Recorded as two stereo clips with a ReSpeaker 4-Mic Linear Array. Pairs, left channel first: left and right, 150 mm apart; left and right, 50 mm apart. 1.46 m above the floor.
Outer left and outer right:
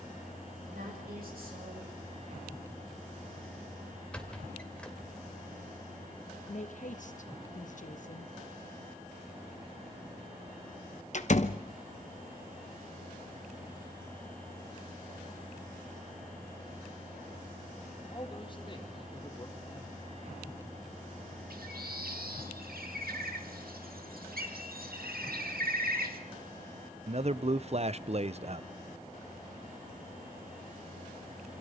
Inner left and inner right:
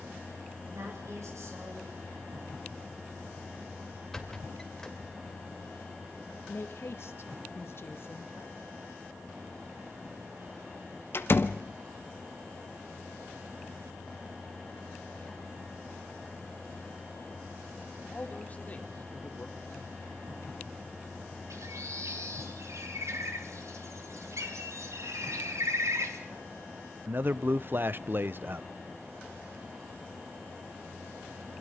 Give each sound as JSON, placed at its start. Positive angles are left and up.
{"t": 0.7, "sound": "a woman speaking", "side_deg": -80, "distance_m": 6.5}
{"t": 4.1, "sound": "a squeak", "side_deg": 5, "distance_m": 3.0}
{"t": 6.5, "sound": "a woman speaking", "side_deg": 55, "distance_m": 1.5}
{"t": 11.1, "sound": "a door slam", "side_deg": 50, "distance_m": 1.1}
{"t": 18.1, "sound": "a man speaking", "side_deg": 35, "distance_m": 3.5}
{"t": 21.5, "sound": "a bird", "side_deg": -80, "distance_m": 2.0}
{"t": 27.1, "sound": "a man speaking", "side_deg": -45, "distance_m": 0.6}